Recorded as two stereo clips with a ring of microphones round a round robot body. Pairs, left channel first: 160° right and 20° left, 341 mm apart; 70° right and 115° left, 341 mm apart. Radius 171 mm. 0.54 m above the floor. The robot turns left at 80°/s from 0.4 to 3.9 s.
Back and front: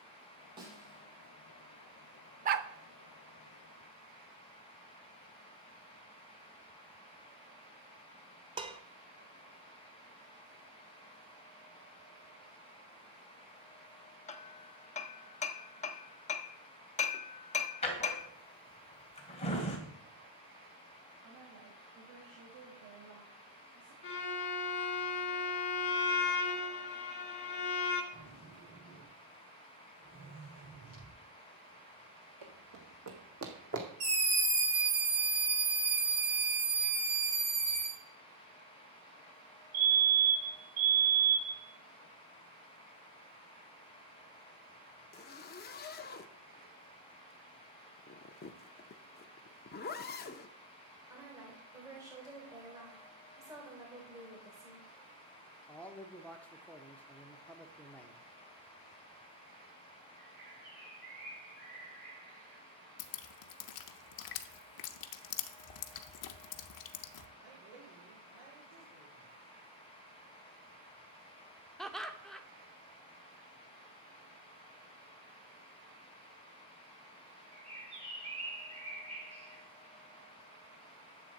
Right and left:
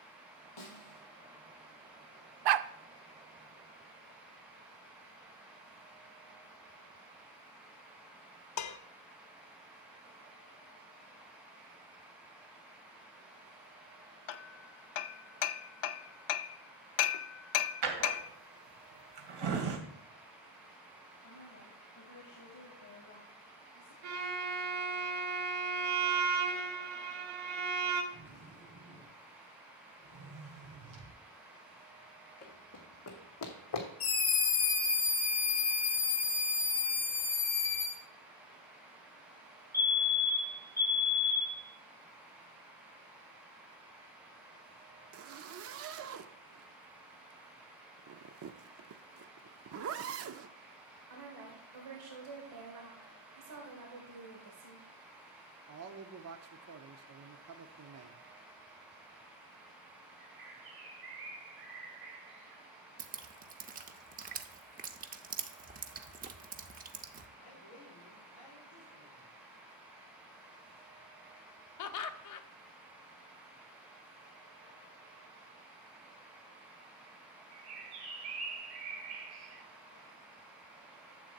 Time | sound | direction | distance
0.6 | a snare drum | 55° right | 3 m
2.5 | a dog barking | 95° left | 0.5 m
8.6 | dishes clattering | 50° right | 0.7 m
14.3 | hammering | 85° right | 0.5 m
17.8 | a drawer | 130° left | 2 m
21.2 | a woman speaking | 15° right | 2.5 m
24.0 | a violin | 150° left | 1.6 m
28.1 | a zipper | 90° left | 5.5 m
32.4 | running footsteps | 5° right | 2 m
34.0 | a scream | 20° right | 1.6 m
39.7 | a fire alarm | 15° left | 6 m
45.1 | a zipper | 150° left | 0.5 m
51.1 | a woman speaking | 100° left | 2.5 m
55.7 | a man speaking | 120° left | 0.9 m
60.2 | a bird | 90° left | 4.5 m
63.0 | dripping | 175° left | 0.7 m
67.4 | a man speaking | 15° right | 6 m
71.8 | laughter | 70° right | 0.9 m
77.5 | a bird | 95° left | 2.5 m